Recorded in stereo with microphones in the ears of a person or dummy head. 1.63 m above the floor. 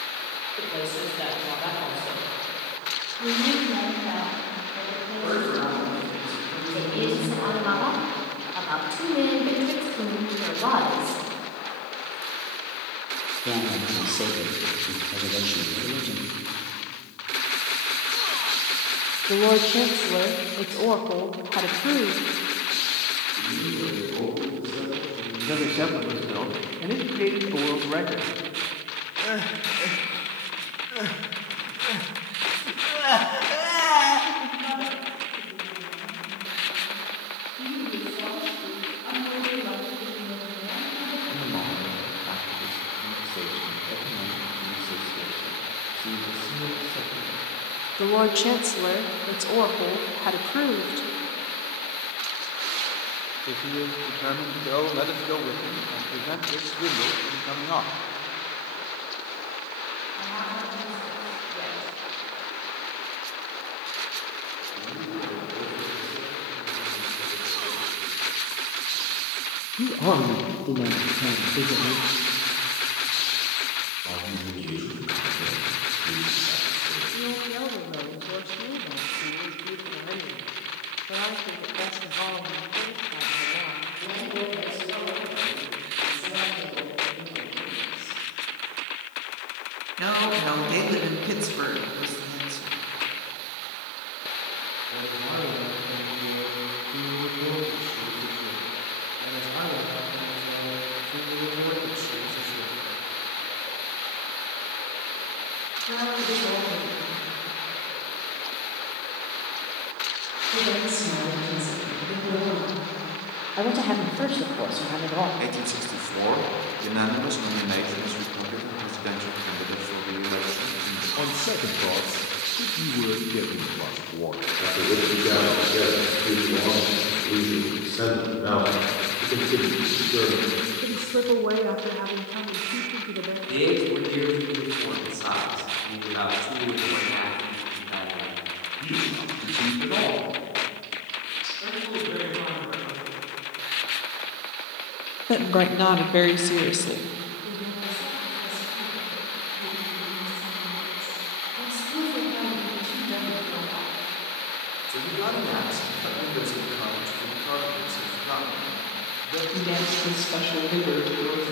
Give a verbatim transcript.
The places that draw back also. It is about two men betwixt whom there was. Stand up and say it in relation to religion. The Lord Chancellor, its oracle, had approved. Then the Zeppelin was built, and it created the world's record. The Lord Chancellor, its oracle, had approved. If he is determined to go, let us go with him and prevent this swindle from coming off. Who are you? demanded the Count eagerly. The only elder knows Lord Schneeball see is beautiful anyway, but I think it best to follow him first by the law. No, no, they live in Pittsburgh, was the answer. I want to have him first, of course, and have it all. eighteen sixty-four, unanimous nomination is recorded for presidential candidate for re-election. On second thoughts, if you would get me a glass of water. After which we got together, please go on, please send now to continue to serve. Didn't slip away after having come and peek into the bed. The eggs were nearly uniform in size, meaning about two or one half each in diameter. You should not conceive at all. Brent nodded very seriously. So he got an axe and cut windows in the cottage from carpets and forgotten. He danced with special vigor.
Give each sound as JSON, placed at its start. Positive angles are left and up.
{"t": 0.6, "sound": "a woman speaking", "side_deg": 10, "distance_m": 3.0}
{"t": 3.2, "sound": "a woman speaking", "side_deg": -20, "distance_m": 3.5}
{"t": 5.2, "sound": "a man speaking", "side_deg": -70, "distance_m": 3.5}
{"t": 6.7, "sound": "a woman speaking", "side_deg": -10, "distance_m": 1.6}
{"t": 13.4, "sound": "a man speaking", "side_deg": -10, "distance_m": 1.2}
{"t": 19.3, "sound": "a woman speaking", "side_deg": 40, "distance_m": 0.5}
{"t": 23.4, "sound": "a man speaking", "side_deg": -15, "distance_m": 3.0}
{"t": 25.4, "sound": "a man speaking", "side_deg": -5, "distance_m": 0.6}
{"t": 29.2, "sound": "crying", "side_deg": 10, "distance_m": 0.6}
{"t": 34.6, "sound": "a woman speaking", "side_deg": -35, "distance_m": 2.5}
{"t": 41.3, "sound": "a man speaking", "side_deg": 25, "distance_m": 1.3}
{"t": 48.0, "sound": "a woman speaking", "side_deg": 75, "distance_m": 0.6}
{"t": 53.5, "sound": "a man speaking", "side_deg": 35, "distance_m": 0.7}
{"t": 60.1, "sound": "a woman speaking", "side_deg": 25, "distance_m": 2.0}
{"t": 64.8, "sound": "a man speaking", "side_deg": -55, "distance_m": 3.0}
{"t": 69.8, "sound": "a man speaking", "side_deg": 30, "distance_m": 0.6}
{"t": 74.0, "sound": "a man speaking", "side_deg": 50, "distance_m": 2.5}
{"t": 77.1, "sound": "a woman speaking", "side_deg": 70, "distance_m": 0.7}
{"t": 84.0, "sound": "a woman speaking", "side_deg": -15, "distance_m": 3.0}
{"t": 90.0, "sound": "a woman speaking", "side_deg": -55, "distance_m": 0.7}
{"t": 94.9, "sound": "a man speaking", "side_deg": -75, "distance_m": 0.9}
{"t": 99.2, "sound": "a man speaking", "side_deg": -65, "distance_m": 1.0}
{"t": 105.9, "sound": "a woman speaking", "side_deg": -90, "distance_m": 3.0}
{"t": 110.5, "sound": "a woman speaking", "side_deg": -40, "distance_m": 2.5}
{"t": 113.6, "sound": "a woman speaking", "side_deg": -10, "distance_m": 0.6}
{"t": 115.4, "sound": "a man speaking", "side_deg": -45, "distance_m": 0.7}
{"t": 121.2, "sound": "a man speaking", "side_deg": 70, "distance_m": 0.7}
{"t": 124.6, "sound": "a man speaking", "side_deg": 15, "distance_m": 4.0}
{"t": 130.8, "sound": "a woman speaking", "side_deg": -55, "distance_m": 0.5}
{"t": 133.5, "sound": "a man speaking", "side_deg": -85, "distance_m": 1.5}
{"t": 138.8, "sound": "a man speaking", "side_deg": 55, "distance_m": 1.5}
{"t": 141.6, "sound": "a man speaking", "side_deg": -20, "distance_m": 3.0}
{"t": 145.3, "sound": "a woman speaking", "side_deg": 35, "distance_m": 0.7}
{"t": 147.4, "sound": "a woman speaking", "side_deg": -45, "distance_m": 1.8}
{"t": 151.6, "sound": "a woman speaking", "side_deg": -15, "distance_m": 3.5}
{"t": 154.9, "sound": "a man speaking", "side_deg": 75, "distance_m": 1.6}
{"t": 159.5, "sound": "a woman speaking", "side_deg": 25, "distance_m": 2.0}